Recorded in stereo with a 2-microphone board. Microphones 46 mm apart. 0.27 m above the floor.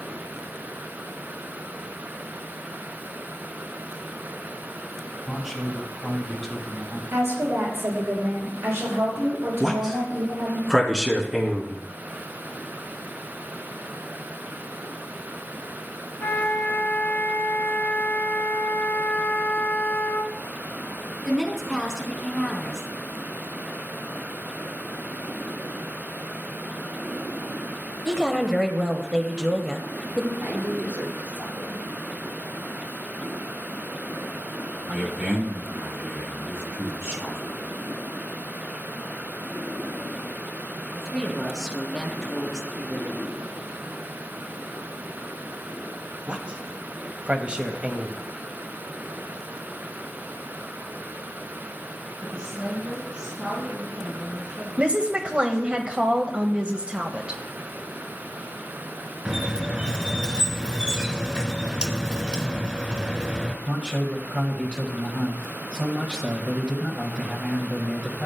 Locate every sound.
5.2 s a man speaking: 5° right (ahead or behind), 2.5 m
7.1 s a woman speaking: 75° right (ahead or behind), 5.5 m
9.6 s a man speaking: 10° right (ahead or behind), 3 m
16.2 s a flute: 60° left (ahead or behind), 0.9 m
21.2 s a woman speaking: centre (ahead or behind), 2.5 m
28.1 s a woman speaking: 15° right (ahead or behind), 0.9 m
30.3 s a woman speaking: 70° right (ahead or behind), 4 m
34.9 s a man speaking: 55° right (ahead or behind), 3 m
41.0 s a woman speaking: 5° right (ahead or behind), 3 m
46.3 s a man speaking: 25° right (ahead or behind), 1.1 m
52.2 s a woman speaking: 30° right (ahead or behind), 2.5 m
54.8 s a woman speaking: 25° right (ahead or behind), 1.0 m
59.2 s a squeak: 20° right (ahead or behind), 1.4 m
63.6 s a man speaking: 35° right (ahead or behind), 1.4 m